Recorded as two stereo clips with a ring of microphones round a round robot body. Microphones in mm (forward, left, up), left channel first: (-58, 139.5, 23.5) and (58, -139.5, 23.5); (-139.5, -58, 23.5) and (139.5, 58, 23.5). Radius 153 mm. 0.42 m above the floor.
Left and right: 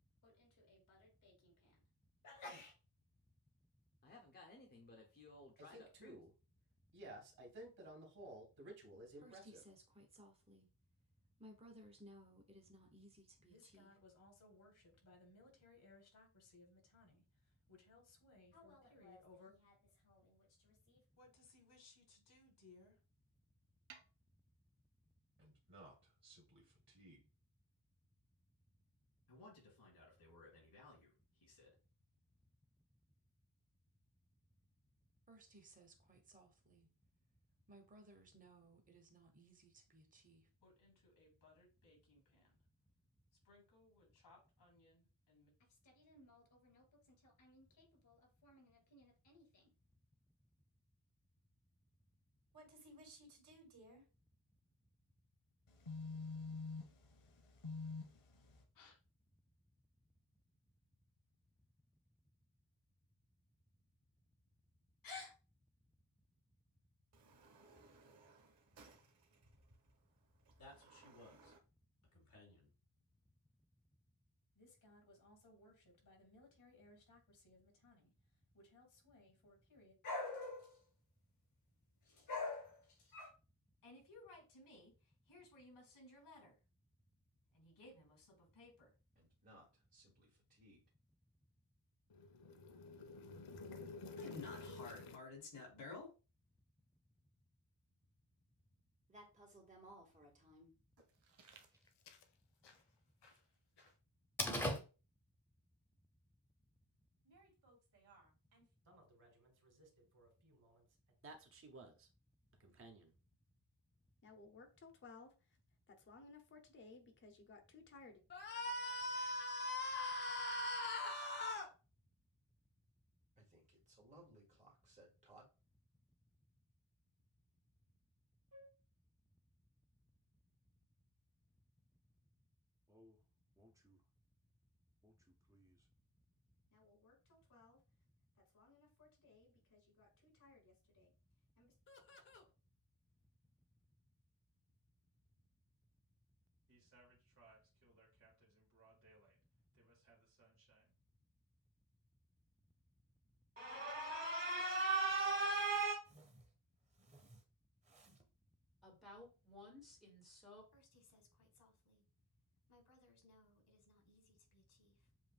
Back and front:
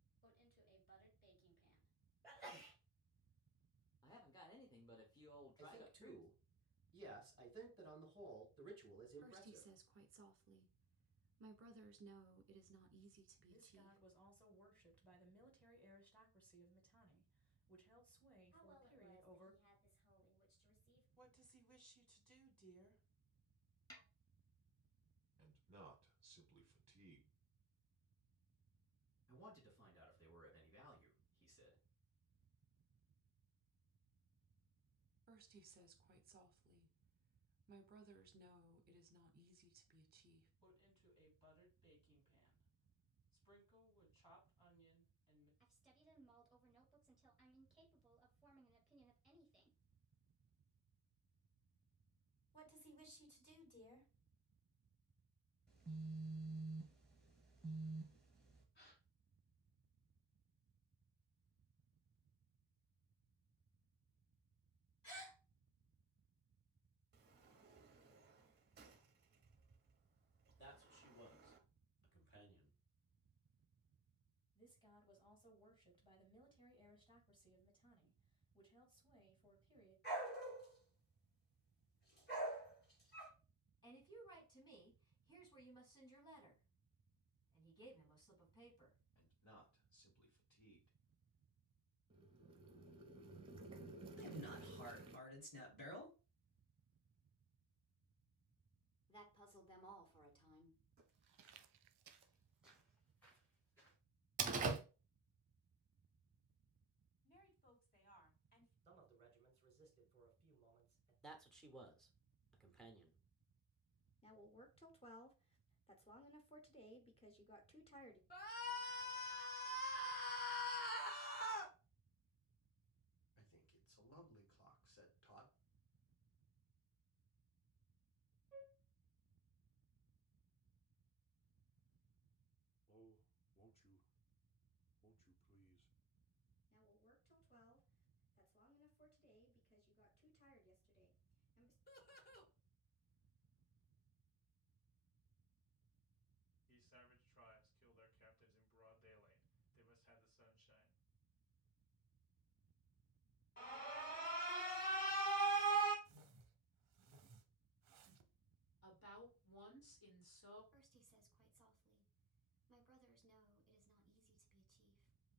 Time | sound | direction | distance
0.2 | a woman speaking | 145° left | 2.5 m
2.2 | a sneeze | 115° left | 2.5 m
4.0 | a man speaking | 135° left | 1.0 m
5.6 | a man speaking | 50° right | 2.5 m
9.2 | a woman speaking | 5° right | 1.0 m
13.5 | a woman speaking | 120° left | 1.6 m
18.5 | a woman speaking | 145° left | 4 m
21.2 | a woman speaking | 115° left | 1.6 m
23.9 | a snare drum | 80° right | 0.8 m
25.4 | a man speaking | 35° right | 1.4 m
29.3 | a man speaking | 125° left | 3.5 m
35.3 | a woman speaking | 20° right | 1.0 m
40.6 | a woman speaking | 130° left | 3.5 m
45.6 | a woman speaking | 110° left | 2 m
52.5 | a woman speaking | 90° right | 2.5 m
55.7 | a phone buzzing | 115° left | 1.2 m
58.8 | a gasp | 140° left | 1.2 m
65.0 | a gasp | 130° left | 4 m
67.1 | a sliding door | 35° right | 0.9 m
70.6 | a man speaking | 150° left | 3 m
74.5 | a woman speaking | 130° left | 2.5 m
80.0 | a dog barking | 145° left | 3 m
83.8 | a woman speaking | 125° left | 3 m
89.2 | a man speaking | 120° right | 1.6 m
92.1 | boiling | 95° left | 0.6 m
94.2 | a man speaking | 145° left | 3 m
99.1 | a woman speaking | 105° right | 1.5 m
101.0 | footsteps | 35° right | 1.5 m
104.4 | a door slam | 40° left | 0.8 m
107.2 | a woman speaking | 95° right | 2.5 m
108.8 | a man speaking | 45° right | 2 m
111.2 | a man speaking | 70° right | 0.9 m
114.2 | a woman speaking | 140° left | 0.9 m
118.3 | a shout | 155° left | 1.2 m
123.4 | a man speaking | 130° right | 1.7 m
128.5 | a flute | 70° right | 1.9 m
132.9 | a man speaking | 130° right | 0.8 m
136.7 | a woman speaking | 145° left | 4 m
141.9 | laughter | 150° left | 1.1 m
146.7 | a man speaking | 100° right | 1.7 m
153.6 | an alarm | 110° right | 2 m
156.1 | a whoosh | straight ahead | 0.7 m
158.8 | a woman speaking | 155° right | 1.9 m
160.7 | a woman speaking | 115° left | 1.6 m